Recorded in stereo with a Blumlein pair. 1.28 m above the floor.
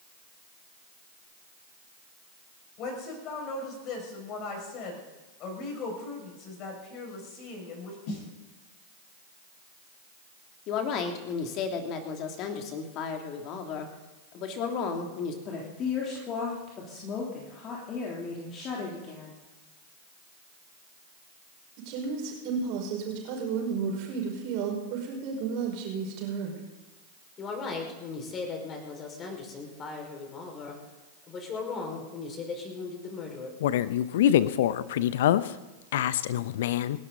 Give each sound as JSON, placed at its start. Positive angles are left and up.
{"t": 2.8, "sound": "a woman speaking", "azimuth_deg": 35, "distance_m": 6.5}
{"t": 8.1, "sound": "a snare drum", "azimuth_deg": 45, "distance_m": 9.0}
{"t": 10.7, "sound": "a woman speaking", "azimuth_deg": 40, "distance_m": 3.0}
{"t": 15.4, "sound": "a woman speaking", "azimuth_deg": 30, "distance_m": 3.5}
{"t": 21.8, "sound": "a woman speaking", "azimuth_deg": -45, "distance_m": 5.5}
{"t": 27.4, "sound": "a woman speaking", "azimuth_deg": 25, "distance_m": 5.5}
{"t": 33.6, "sound": "a woman speaking", "azimuth_deg": 55, "distance_m": 0.8}